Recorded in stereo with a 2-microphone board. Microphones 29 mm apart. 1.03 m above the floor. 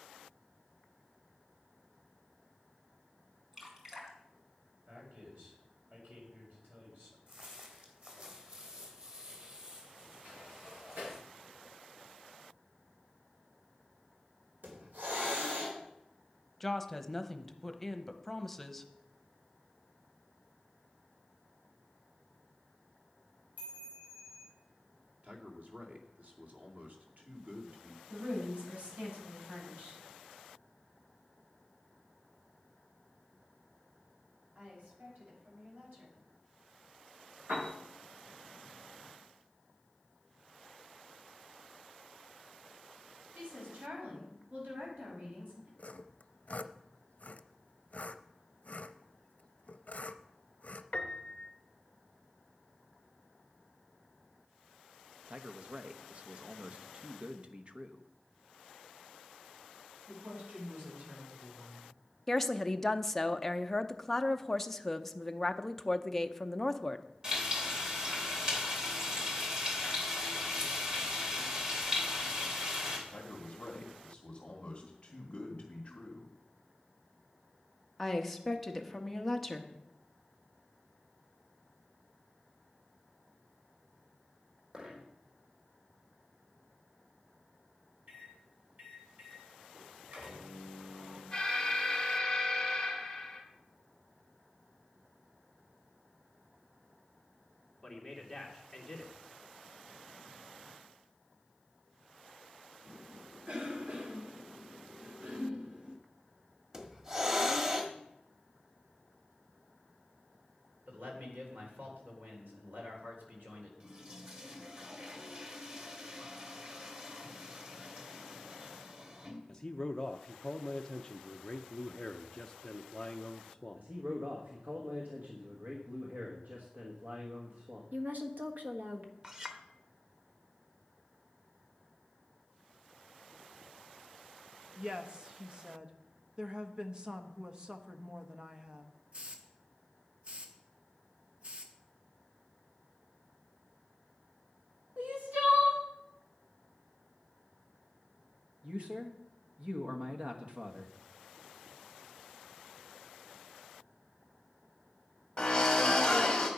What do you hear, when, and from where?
3.5 s dripping: 15° right (ahead or behind), 2.5 m
4.9 s a man speaking: 70° right (ahead or behind), 4.5 m
7.3 s footsteps: 40° right (ahead or behind), 4 m; by 11.2 s 10° right (ahead or behind), 1.1 m
10.2 s a sliding door: 60° right (ahead or behind), 7 m
14.6 s a hiss: 85° right, 3.5 m
16.6 s a woman speaking: 5° left (ahead or behind), 0.9 m
23.6 s a chime: 65° right (ahead or behind), 4 m
25.2 s a man speaking: 55° right (ahead or behind), 2 m
28.1 s a woman speaking: 55° right (ahead or behind), 6 m
34.5 s a woman speaking: 65° right (ahead or behind), 6.5 m
37.5 s a piano: 80° right, 8 m
43.4 s a woman speaking: 75° right (ahead or behind), 6 m
45.8 s sawing: 55° left (ahead or behind), 0.5 m
50.9 s a piano: 40° left (ahead or behind), 1.1 m
55.3 s a man speaking: 40° right (ahead or behind), 0.9 m
60.1 s a woman speaking: 70° right (ahead or behind), 6.5 m
62.3 s a woman speaking: 5° left (ahead or behind), 0.6 m
67.2 s frying: 25° right (ahead or behind), 3 m
73.1 s a man speaking: 35° left (ahead or behind), 2 m
78.0 s a woman speaking: 5° left (ahead or behind), 1.2 m
84.7 s a dropped coin: 30° right (ahead or behind), 5 m
88.1 s a microwave: 65° right (ahead or behind), 5 m
91.3 s an alarm: 15° left (ahead or behind), 3 m
97.8 s a man speaking: centre (ahead or behind), 2.5 m
102.8 s a cough: 50° right (ahead or behind), 2.5 m
106.7 s a hiss: 20° right (ahead or behind), 1.5 m
110.9 s a man speaking: 85° right, 3.5 m
113.8 s a toilet flushing: 35° right (ahead or behind), 1.9 m
119.5 s a man speaking: 15° left (ahead or behind), 0.6 m
123.8 s a man speaking: 65° right (ahead or behind), 1.4 m
127.9 s a woman speaking: 70° right (ahead or behind), 1.4 m
129.2 s a clink: 20° right (ahead or behind), 0.9 m
134.8 s a woman speaking: 30° right (ahead or behind), 1.0 m
139.1 s a hiss: 40° right (ahead or behind), 1.1 m
145.0 s crying: 65° right (ahead or behind), 2 m
148.6 s a man speaking: 45° right (ahead or behind), 1.4 m
155.4 s a drill: 20° left (ahead or behind), 2.5 m